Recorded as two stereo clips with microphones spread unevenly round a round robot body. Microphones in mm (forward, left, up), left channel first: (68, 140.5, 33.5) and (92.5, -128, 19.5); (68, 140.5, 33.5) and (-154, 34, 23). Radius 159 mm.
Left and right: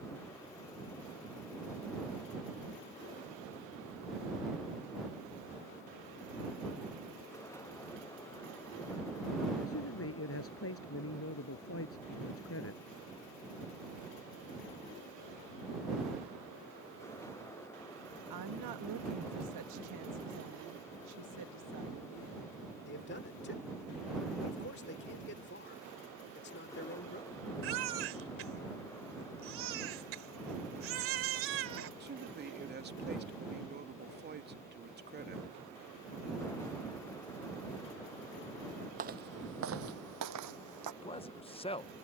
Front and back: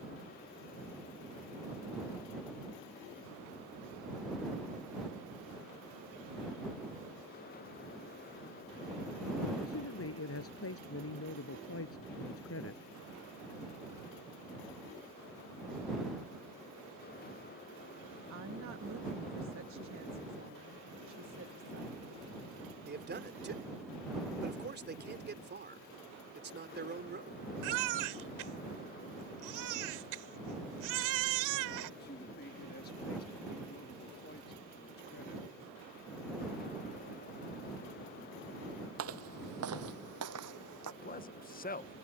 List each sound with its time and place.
9.7 s a man speaking: 55° left
18.3 s a woman speaking: 105° right
22.9 s a man speaking: 155° left
27.6 s a baby crying: 140° right
32.0 s a man speaking: 35° right
39.0 s footsteps: 145° right; by 40.9 s 115° right
41.0 s a man speaking: 40° left